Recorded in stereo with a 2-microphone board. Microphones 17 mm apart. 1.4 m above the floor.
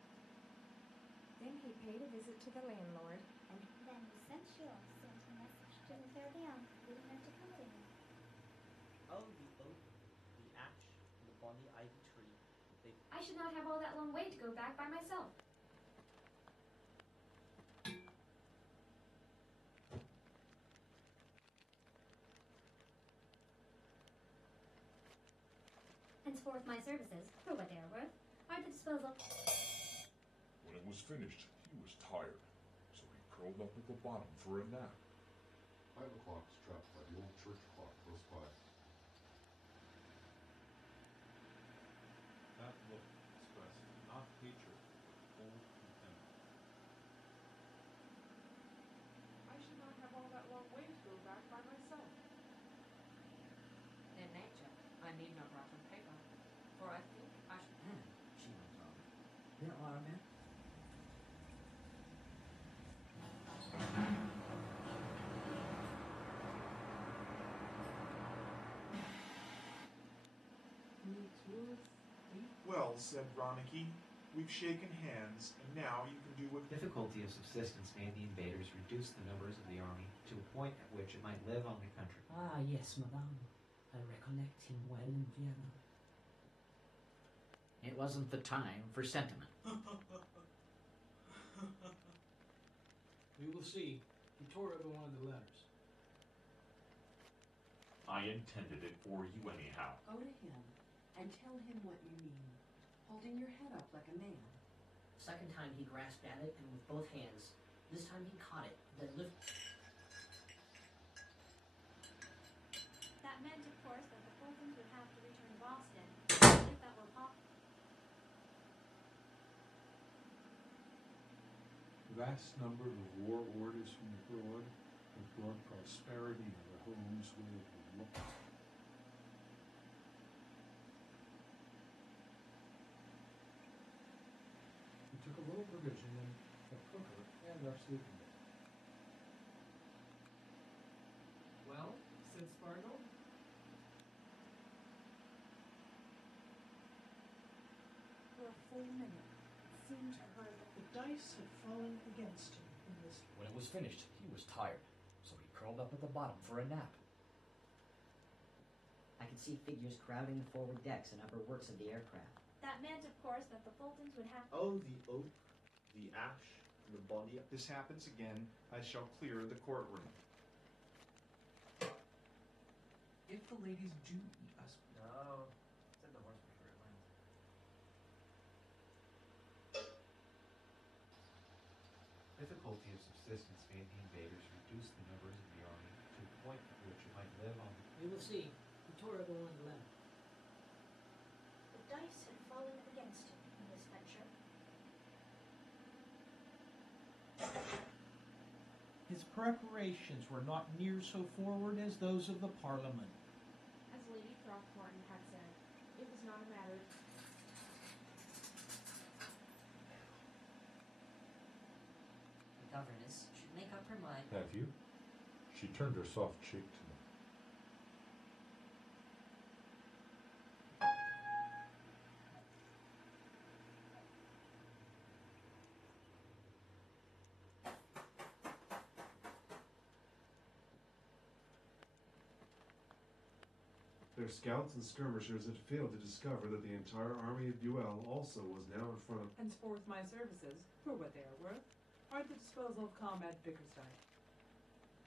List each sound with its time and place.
1.4 s a woman speaking: 70° left (ahead or behind), 0.7 m; by 3.7 s 10° right (ahead or behind), 0.8 m
3.8 s a woman speaking: 75° right (ahead or behind), 0.6 m
9.1 s a man speaking: 55° left (ahead or behind), 0.5 m
13.1 s a woman speaking: 45° left (ahead or behind), 1.6 m
17.9 s dishes clattering: 65° left (ahead or behind), 0.9 m
19.9 s a whoosh: 60° left (ahead or behind), 1.6 m
26.2 s a woman speaking: 40° right (ahead or behind), 0.8 m
29.2 s tapping: 65° right (ahead or behind), 1.0 m
30.6 s a man speaking: 50° right (ahead or behind), 0.5 m
36.0 s a man speaking: 65° left (ahead or behind), 1.8 m
42.6 s a man speaking: 75° left (ahead or behind), 0.6 m
49.5 s a woman speaking: 25° left (ahead or behind), 1.1 m
54.1 s a woman speaking: 10° left (ahead or behind), 0.8 m
57.8 s a man speaking: 40° left (ahead or behind), 1.0 m
60.3 s a crack: 45° left (ahead or behind), 1.4 m
63.1 s a sliding door: 65° left (ahead or behind), 0.5 m
68.9 s singing: 20° right (ahead or behind), 0.7 m
71.0 s a woman speaking: 60° left (ahead or behind), 0.9 m
72.6 s a man speaking: 20° left (ahead or behind), 1.3 m
76.7 s a man speaking: 60° left (ahead or behind), 1.0 m
82.3 s a woman speaking: 70° left (ahead or behind), 0.9 m
87.8 s a man speaking: 25° left (ahead or behind), 0.5 m
89.6 s laughter: 30° left (ahead or behind), 1.1 m
93.4 s a man speaking: 70° left (ahead or behind), 1.2 m
98.1 s a man speaking: 40° left (ahead or behind), 1.4 m
100.0 s a woman speaking: 75° left (ahead or behind), 1.3 m
105.2 s a man speaking: 25° left (ahead or behind), 1.3 m
109.4 s a clink: 5° left (ahead or behind), 0.6 m
113.2 s a woman speaking: 40° right (ahead or behind), 0.7 m
116.3 s a door slam: 45° left (ahead or behind), 0.5 m
122.1 s a man speaking: 70° left (ahead or behind), 1.3 m
128.1 s a gunshot: 65° left (ahead or behind), 1.7 m
135.1 s a man speaking: 85° left, 1.0 m
141.6 s a man speaking: 80° left, 1.8 m
148.4 s a woman speaking: 30° right (ahead or behind), 0.6 m
150.8 s a woman speaking: 60° left (ahead or behind), 1.2 m
153.4 s a man speaking: 85° right, 0.6 m
159.2 s a man speaking: 65° left (ahead or behind), 0.8 m
162.6 s a woman speaking: 80° left, 1.1 m
164.5 s a man speaking: 70° left (ahead or behind), 1.4 m
167.5 s a man speaking: 15° right (ahead or behind), 0.6 m
171.8 s a snare drum: 40° left (ahead or behind), 0.9 m
173.3 s a woman speaking: 60° left (ahead or behind), 1.2 m
174.9 s a man speaking: 35° left (ahead or behind), 1.2 m
179.7 s a cowbell: 5° left (ahead or behind), 0.6 m
182.4 s a man speaking: 75° left (ahead or behind), 1.9 m
188.0 s a man speaking: 20° left (ahead or behind), 1.4 m
191.7 s a woman speaking: 75° left (ahead or behind), 1.6 m
197.4 s tearing paper: 35° right (ahead or behind), 0.5 m
199.1 s a man speaking: 45° right (ahead or behind), 0.5 m
203.9 s a woman speaking: 55° left (ahead or behind), 0.6 m
206.9 s cutlery clinking: 65° left (ahead or behind), 1.6 m
209.9 s whispering: 85° left, 1.1 m
212.6 s a man speaking: 30° left (ahead or behind), 1.4 m
214.3 s a man speaking: centre (ahead or behind), 0.5 m
220.8 s a piano: 25° right (ahead or behind), 0.6 m
227.6 s running footsteps: 25° left (ahead or behind), 2.0 m; by 229.7 s 10° left (ahead or behind), 1.3 m
234.2 s a man speaking: centre (ahead or behind), 0.8 m
239.4 s a woman speaking: 40° left (ahead or behind), 0.7 m